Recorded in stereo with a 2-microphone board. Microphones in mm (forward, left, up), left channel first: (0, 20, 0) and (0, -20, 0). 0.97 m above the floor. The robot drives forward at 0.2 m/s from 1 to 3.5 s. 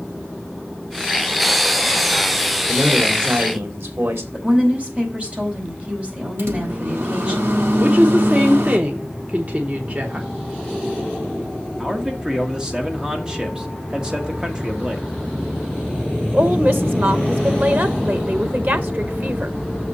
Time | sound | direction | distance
2.7 | a man speaking | 75° right (ahead or behind) | 2 m
4.3 | a woman speaking | 30° right (ahead or behind) | 4 m
6.4 | a microwave | 85° right | 1.8 m
7.8 | a woman speaking | 40° right (ahead or behind) | 1.1 m
11.8 | a man speaking | 15° right (ahead or behind) | 1.6 m
16.3 | a woman speaking | 50° right (ahead or behind) | 0.8 m